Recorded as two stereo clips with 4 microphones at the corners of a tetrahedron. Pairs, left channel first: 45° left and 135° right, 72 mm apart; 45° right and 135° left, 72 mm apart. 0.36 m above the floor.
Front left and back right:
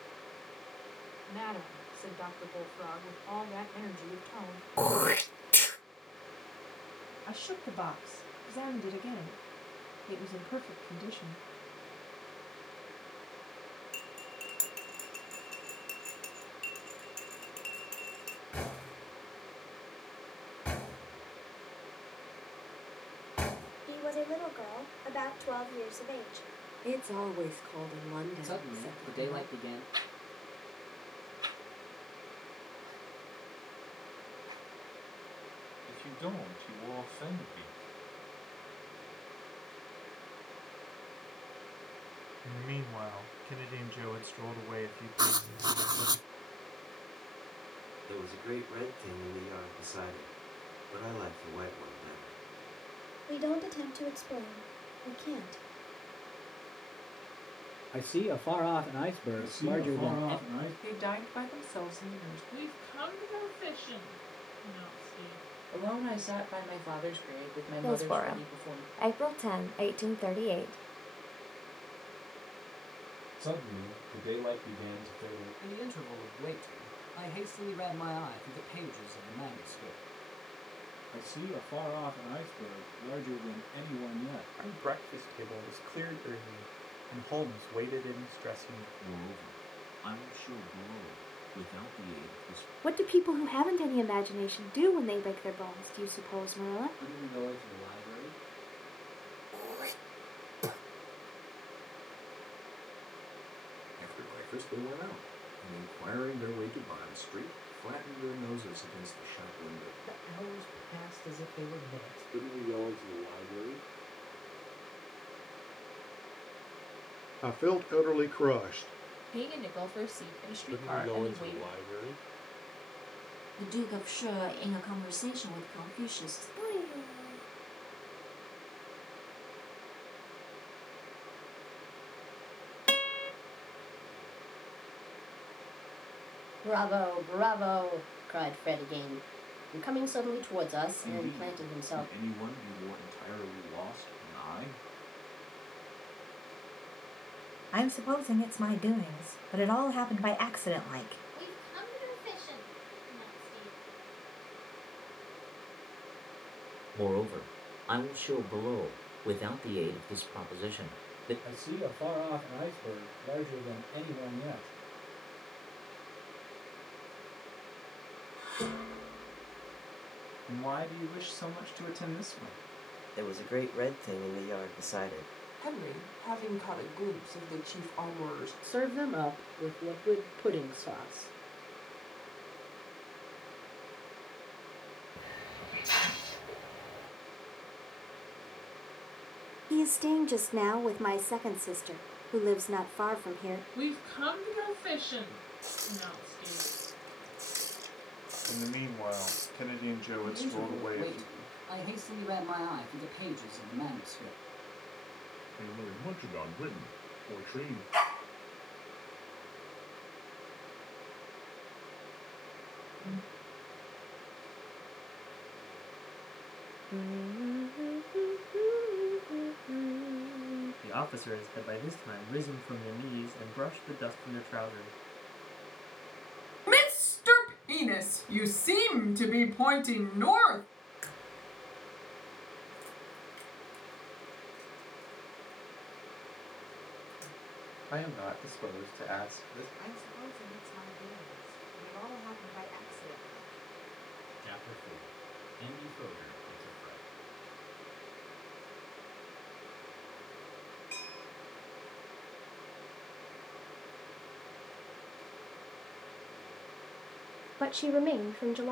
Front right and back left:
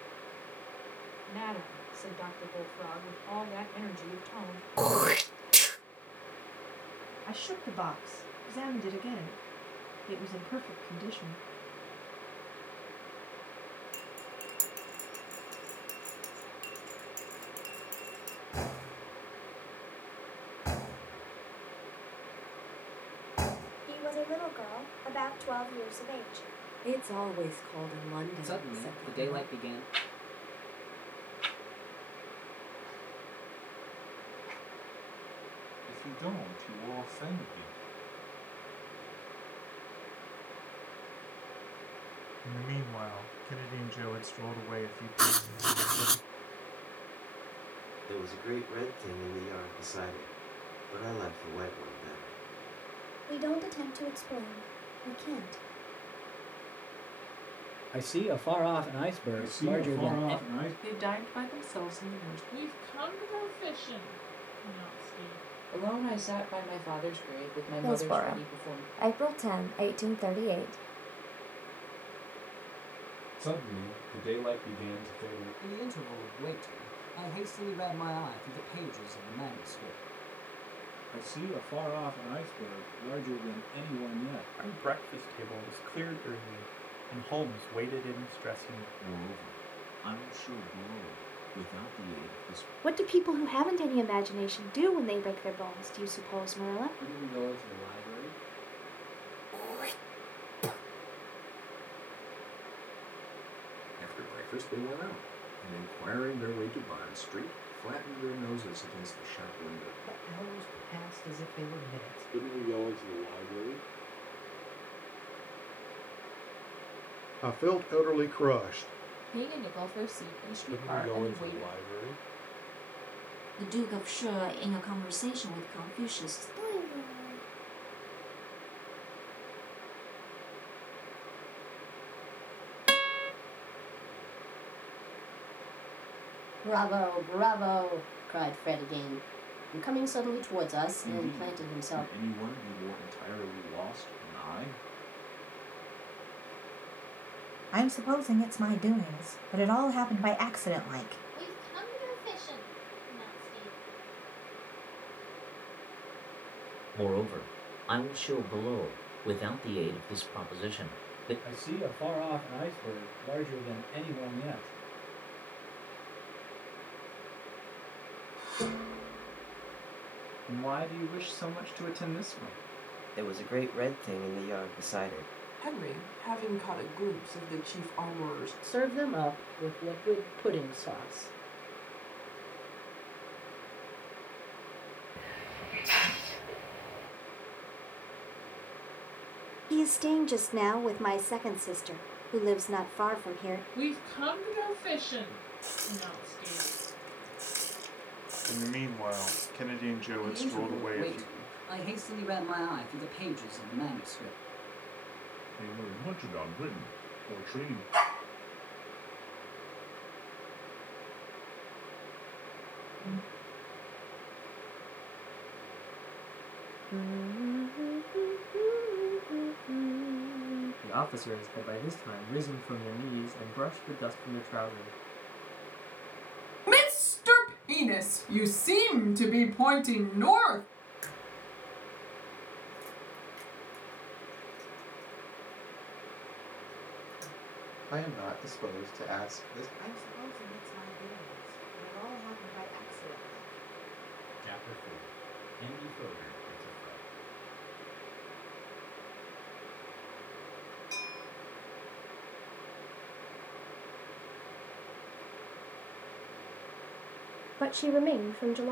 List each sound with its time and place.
1.3 s a woman speaking: 15° left, 1.5 m
4.8 s throat clearing: 60° left, 1.0 m
7.3 s a woman speaking: 60° left, 2 m
13.9 s cutlery clinking: 125° left, 1.6 m
18.5 s knocking: 15° right, 1.3 m
23.9 s a woman speaking: 10° left, 1.5 m
26.8 s a woman speaking: 175° left, 1.3 m
28.4 s a man speaking: 75° left, 3 m
29.9 s a whoosh: 145° right, 0.9 m
35.9 s a man speaking: 115° left, 2.5 m
42.4 s a man speaking: 80° right, 1.0 m
45.2 s writing: 130° right, 0.5 m
48.1 s a man speaking: 160° left, 5 m
53.3 s a woman speaking: 5° left, 1.6 m
57.9 s a man speaking: 40° left, 0.8 m
59.4 s a man speaking: 170° right, 4 m
60.8 s a woman speaking: 45° left, 3 m
62.5 s a woman speaking: 120° left, 4 m
65.7 s a woman speaking: 150° left, 5 m
67.8 s a woman speaking: 110° left, 1.2 m
73.4 s a man speaking: 170° right, 2.5 m
75.6 s a man speaking: 10° right, 1.6 m
81.1 s a man speaking: 80° left, 2.5 m
84.6 s a man speaking: 175° right, 1.2 m
89.0 s a man speaking: 115° left, 3.5 m
92.8 s a woman speaking: 10° left, 0.9 m
97.0 s a man speaking: 80° left, 3.5 m
99.5 s throat clearing: 110° right, 0.9 m
104.0 s a man speaking: 165° left, 3.5 m
110.0 s a man speaking: 10° left, 1.4 m
112.3 s a man speaking: 150° left, 5 m
117.4 s a man speaking: 10° right, 0.8 m
119.3 s a woman speaking: 135° left, 2 m
120.7 s a man speaking: 30° right, 0.9 m
123.6 s a woman speaking: 50° left, 3.5 m
126.6 s a child speaking: 110° left, 1.0 m
132.9 s a guitar: 95° left, 0.9 m
136.6 s a woman speaking: 160° left, 2.5 m
141.0 s a man speaking: 90° left, 3.5 m
147.7 s a woman speaking: 95° left, 1.7 m
151.3 s a woman speaking: 150° left, 5.5 m
156.9 s a man speaking: 170° right, 1.4 m
161.4 s a man speaking: 170° right, 2 m
168.4 s dishes clattering: 120° left, 4 m
170.5 s a man speaking: 65° left, 3 m
173.2 s a man speaking: 75° left, 1.4 m
175.6 s a woman speaking: 20° left, 2 m
178.6 s a woman speaking: straight behind, 1.3 m
185.2 s a hiss: 65° left, 2 m
189.7 s a woman speaking: 165° right, 0.9 m
193.8 s a woman speaking: 150° left, 5.5 m
195.6 s a running tap: straight behind, 1.1 m
198.5 s a man speaking: 40° left, 1.7 m
200.2 s a man speaking: 170° right, 4 m
205.6 s a man speaking: 85° left, 1.6 m
207.9 s a dog barking: 135° left, 4.5 m
213.0 s a whoosh: 165° right, 1.0 m
216.9 s singing: 160° left, 0.6 m
220.8 s a man speaking: straight ahead, 2 m
226.7 s a shout: straight ahead, 2.5 m
231.0 s a crack: 100° left, 3 m
237.9 s a man speaking: 105° left, 3 m
239.8 s a woman speaking: 130° left, 4 m
244.4 s a man speaking: 140° left, 5 m
250.9 s a bell: 105° left, 2.5 m
257.6 s a woman speaking: 155° left, 1.1 m